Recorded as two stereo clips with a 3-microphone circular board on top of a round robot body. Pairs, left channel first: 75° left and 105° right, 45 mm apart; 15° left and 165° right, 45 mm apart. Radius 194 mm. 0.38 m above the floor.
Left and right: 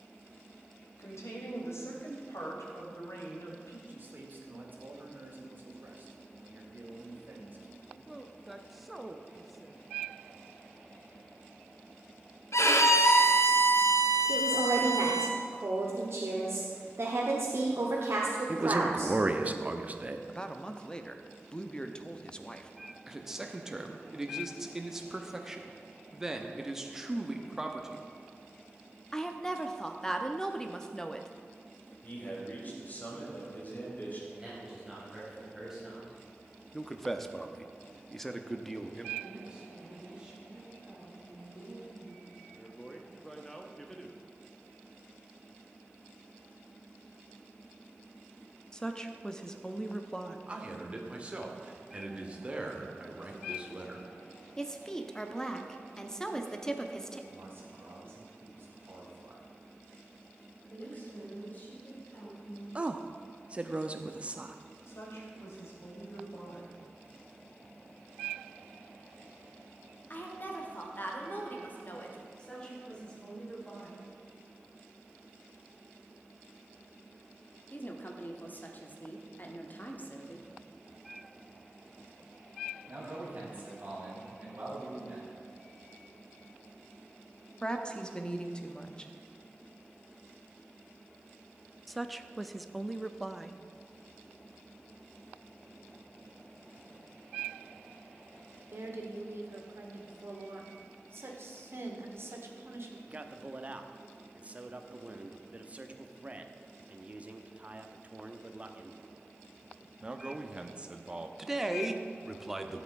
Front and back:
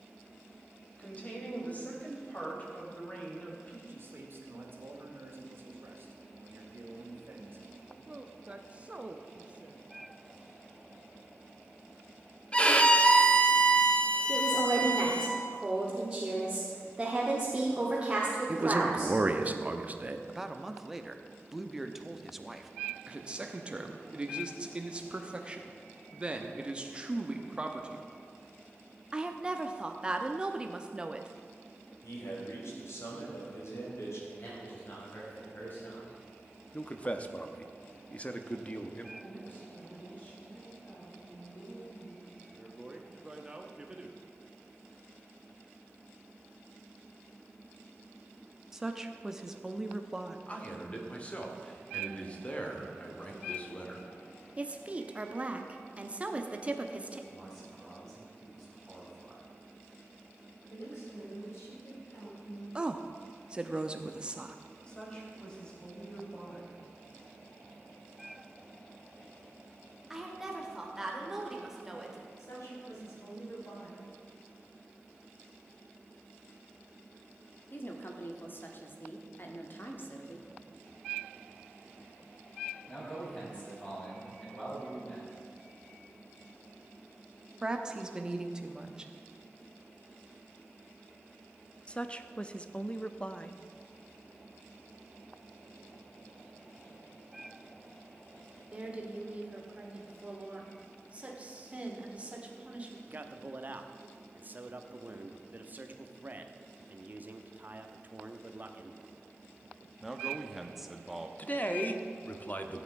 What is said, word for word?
containing the second part of the reign of peace. Sleep, and lets all her nerves and muscles rest. Your feeling defends. Well, that's so, he said. It was already night, cold and cheerless, the heavens being overcast with clouds. It was a glorious August day. About a month later, Bluebeard told his wife, at its second term, it exists in its perfection. Then it is truly property. I have never thought that, and nobody must know it. He had reached the summit of his ambition. And was not perfect person. You'll confess, Bobby. He's had a good deal of him. Boy, right now, give it in. Such was his only reply. I entered it myself, and it is there I write this letter. His feet are black, and so is the tip of his tail. Oh, said Rosa with a sigh. Such was his only reply. I have never thought that, and nobody must know it. Such was his only reply. He's no company for such as thee, at no time served. Now go hence, the fallen, and well be with them. Perhaps he's been eating too much. Such was his only reply. There did you leave her pregnant forlorn. Such sin and such punishment. Got the bullet out and sewed up the wound with a bit of surgical thread and using to tie up a torn good luck in. Now go we hence, said Bob. Today, replied the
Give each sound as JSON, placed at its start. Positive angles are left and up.
{"t": 1.0, "sound": "a woman speaking", "azimuth_deg": 70, "distance_m": 2.5}
{"t": 3.9, "sound": "a man speaking", "azimuth_deg": -145, "distance_m": 2.0}
{"t": 8.1, "sound": "a woman speaking", "azimuth_deg": 165, "distance_m": 0.9}
{"t": 12.5, "sound": "a violin", "azimuth_deg": 80, "distance_m": 0.9}
{"t": 14.3, "sound": "a woman speaking", "azimuth_deg": -95, "distance_m": 1.7}
{"t": 18.5, "sound": "a man speaking", "azimuth_deg": -135, "distance_m": 1.1}
{"t": 20.3, "sound": "a man speaking", "azimuth_deg": 115, "distance_m": 1.0}
{"t": 23.1, "sound": "a man speaking", "azimuth_deg": -170, "distance_m": 1.3}
{"t": 29.1, "sound": "a woman speaking", "azimuth_deg": 140, "distance_m": 0.8}
{"t": 32.0, "sound": "a man speaking", "azimuth_deg": 25, "distance_m": 3.5}
{"t": 34.3, "sound": "a man speaking", "azimuth_deg": -30, "distance_m": 4.0}
{"t": 36.7, "sound": "a man speaking", "azimuth_deg": -5, "distance_m": 1.1}
{"t": 39.2, "sound": "a woman speaking", "azimuth_deg": -40, "distance_m": 3.5}
{"t": 42.5, "sound": "a man speaking", "azimuth_deg": 140, "distance_m": 1.3}
{"t": 48.7, "sound": "a woman speaking", "azimuth_deg": 125, "distance_m": 1.0}
{"t": 50.5, "sound": "a man speaking", "azimuth_deg": -45, "distance_m": 2.0}
{"t": 54.6, "sound": "a woman speaking", "azimuth_deg": 145, "distance_m": 1.2}
{"t": 57.3, "sound": "a man speaking", "azimuth_deg": -70, "distance_m": 2.5}
{"t": 60.7, "sound": "a woman speaking", "azimuth_deg": 25, "distance_m": 4.0}
{"t": 62.8, "sound": "a woman speaking", "azimuth_deg": -125, "distance_m": 0.9}
{"t": 64.9, "sound": "a woman speaking", "azimuth_deg": 80, "distance_m": 3.5}
{"t": 70.1, "sound": "a woman speaking", "azimuth_deg": 115, "distance_m": 2.5}
{"t": 72.4, "sound": "a woman speaking", "azimuth_deg": 0, "distance_m": 4.0}
{"t": 77.7, "sound": "a woman speaking", "azimuth_deg": 35, "distance_m": 1.5}
{"t": 82.9, "sound": "a man speaking", "azimuth_deg": -50, "distance_m": 4.5}
{"t": 87.6, "sound": "a woman speaking", "azimuth_deg": 130, "distance_m": 1.2}
{"t": 91.9, "sound": "a woman speaking", "azimuth_deg": -15, "distance_m": 0.8}
{"t": 98.7, "sound": "a woman speaking", "azimuth_deg": -110, "distance_m": 2.0}
{"t": 103.1, "sound": "a man speaking", "azimuth_deg": -150, "distance_m": 1.1}
{"t": 110.0, "sound": "a man speaking", "azimuth_deg": -90, "distance_m": 1.1}
{"t": 111.4, "sound": "a man speaking", "azimuth_deg": -25, "distance_m": 1.1}